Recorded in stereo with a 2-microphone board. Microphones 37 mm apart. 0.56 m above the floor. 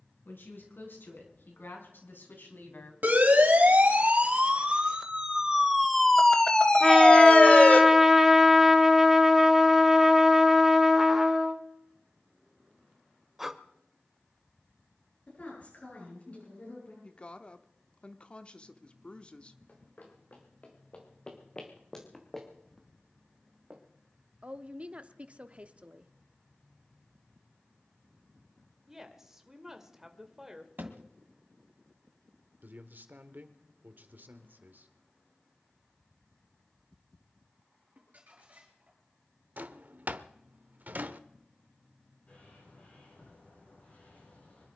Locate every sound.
0.2 s a woman speaking: 80° left, 5.5 m; by 2.9 s 75° left (ahead or behind), 3.5 m
3.0 s a siren: 55° right (ahead or behind), 3 m; by 7.8 s 50° left (ahead or behind), 2.5 m
6.8 s a trumpet: 5° right (ahead or behind), 2 m
13.4 s breathing: 10° right (ahead or behind), 0.9 m
15.3 s a woman speaking: 40° left (ahead or behind), 9.5 m
17.0 s a woman speaking: 35° left (ahead or behind), 1.0 m
19.7 s running footsteps: 50° left (ahead or behind), 4 m; by 23.8 s 25° right (ahead or behind), 3.5 m
24.4 s a woman speaking: 35° right (ahead or behind), 0.8 m
28.9 s a woman speaking: 15° right (ahead or behind), 1.8 m
30.8 s a thud: 65° right (ahead or behind), 1.6 m
32.6 s a man speaking: 60° right (ahead or behind), 1.5 m
38.0 s crumpling: 45° right (ahead or behind), 6 m
39.6 s a drawer: 50° right (ahead or behind), 0.7 m
42.3 s a bird: 45° left (ahead or behind), 10 m